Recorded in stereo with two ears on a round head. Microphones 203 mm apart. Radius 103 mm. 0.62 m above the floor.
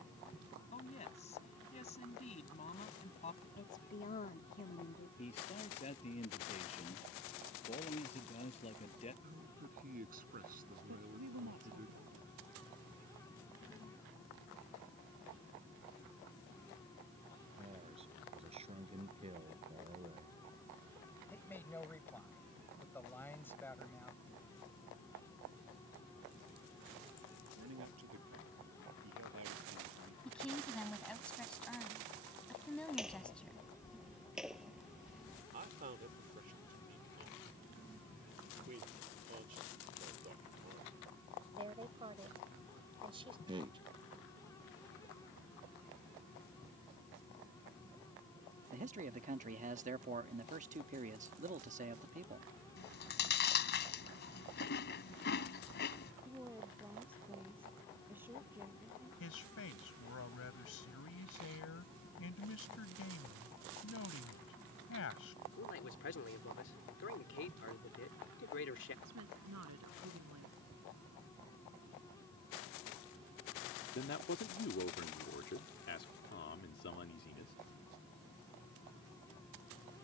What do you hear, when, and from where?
0.7 s a woman speaking: 30° left (ahead or behind)
3.6 s a woman speaking: 35° left (ahead or behind)
5.2 s a man speaking: 30° left (ahead or behind)
9.2 s a man speaking: 40° right (ahead or behind)
10.9 s a woman speaking: 85° right
17.6 s a man speaking: 30° right (ahead or behind)
21.3 s a man speaking: 10° left (ahead or behind)
27.6 s a man speaking: 70° right (ahead or behind)
30.2 s a woman speaking: 5° left (ahead or behind)
33.0 s hammering: 5° right (ahead or behind)
35.5 s a man speaking: 35° right (ahead or behind)
41.5 s a woman speaking: 25° right (ahead or behind)
43.5 s a man speaking: 20° right (ahead or behind)
48.7 s a man speaking: 35° right (ahead or behind)
52.8 s chewing: 50° left (ahead or behind)
56.2 s a woman speaking: 10° right (ahead or behind)
59.2 s a man speaking: 70° left (ahead or behind)
65.6 s a man speaking: 60° left (ahead or behind)
69.0 s a woman speaking: 85° right
74.0 s a man speaking: 45° left (ahead or behind)